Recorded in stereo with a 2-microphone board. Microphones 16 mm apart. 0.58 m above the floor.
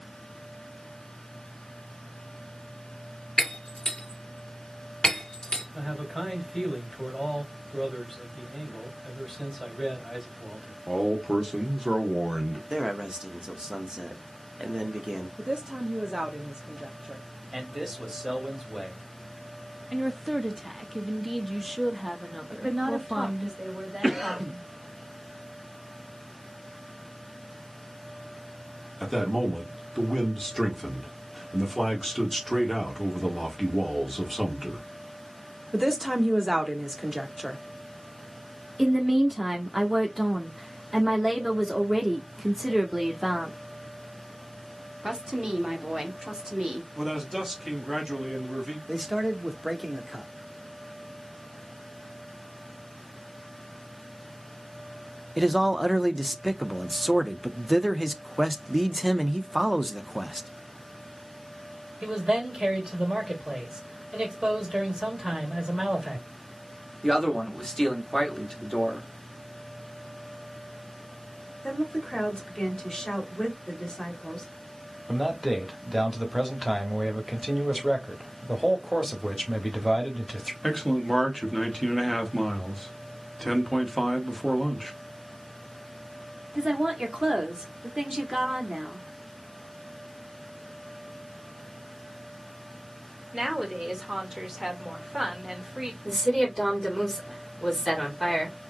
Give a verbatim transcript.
I have a kind feeling toward all brothers of the angle ever since I read Isaac Walton. All persons are warned. There I rested until sunset, and then began. But this time he was out in his conjecture. And this was Selwyn's way. And your third attack, if indeed you should have another, but not have talked as they were then. At that moment, the wind strengthened, and the flag stood straight out over the lofty walls of Sumter. But this time he was out in his conjecture. In the meantime, I worked on, and my labor was already considerably advanced. Trust to me, my boy, trust to me. But as dusk came gradually in the ravine, they started with breaking the cup. It is all utterly despicable and sordid, but thither his quest leads him, and he follows the quest. He was then carried to the marketplace, and exposed during some time as a malefactor. The other one was stealing quietly to the door. Some of the crowds began to shout with the disciples. From that date down to the present time, we have a continuous record, the whole course of which may be divided into three. Excellent march of nineteen and a half miles, ten point five before lunch. Because I want your clothes, the things you've got on now. Nowadays, haunters have more fun and free. The city of Dom de Musa was set on fire.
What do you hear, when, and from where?
3.4 s breaking glass: 50° left (ahead or behind), 2 m
5.7 s a man speaking: 20° left (ahead or behind), 2.5 m
10.9 s a man speaking: 15° right (ahead or behind), 0.9 m
12.7 s a man speaking: 35° right (ahead or behind), 1.0 m
15.4 s a woman speaking: 35° right (ahead or behind), 0.8 m
17.5 s a man speaking: 25° right (ahead or behind), 2.0 m
19.9 s a woman speaking: 20° left (ahead or behind), 0.7 m
22.5 s a woman speaking: 40° right (ahead or behind), 1.7 m
24.0 s a cough: 20° right (ahead or behind), 0.7 m
29.0 s a man speaking: 20° left (ahead or behind), 1.7 m
35.7 s a woman speaking: 5° right (ahead or behind), 1.1 m
38.8 s a woman speaking: centre (ahead or behind), 0.9 m
45.0 s a woman speaking: 45° right (ahead or behind), 1.3 m
47.0 s a man speaking: 20° right (ahead or behind), 1.3 m
48.9 s a man speaking: centre (ahead or behind), 1.0 m
55.4 s a man speaking: centre (ahead or behind), 0.6 m
62.0 s a man speaking: 55° right (ahead or behind), 1.9 m
67.0 s a man speaking: 45° left (ahead or behind), 1.2 m
71.6 s a woman speaking: 50° left (ahead or behind), 2 m
75.1 s a man speaking: 20° left (ahead or behind), 1.2 m
80.6 s a man speaking: 25° left (ahead or behind), 1.0 m
86.5 s a woman speaking: 40° right (ahead or behind), 1.5 m
93.3 s a woman speaking: 30° right (ahead or behind), 1.7 m
96.0 s a woman speaking: 15° left (ahead or behind), 2.5 m